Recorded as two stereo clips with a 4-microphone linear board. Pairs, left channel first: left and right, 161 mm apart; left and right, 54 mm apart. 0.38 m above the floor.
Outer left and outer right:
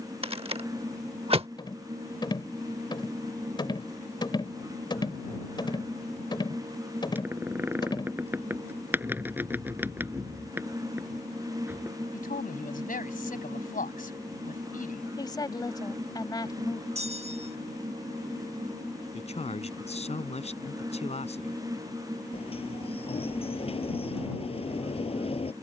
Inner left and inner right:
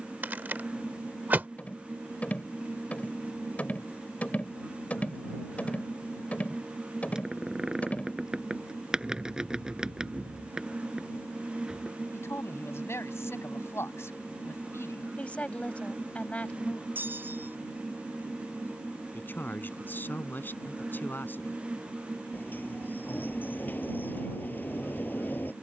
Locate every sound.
0.2 s a rattle: 35° right (ahead or behind)
1.6 s a rattle: 30° left (ahead or behind)
7.2 s a squeak: 10° right (ahead or behind)
12.1 s a man speaking: 60° left (ahead or behind)
15.2 s a woman speaking: 25° left (ahead or behind)
16.9 s a bell: 40° right (ahead or behind)
19.1 s a man speaking: 40° left (ahead or behind)
22.3 s a sliding door: 35° left (ahead or behind)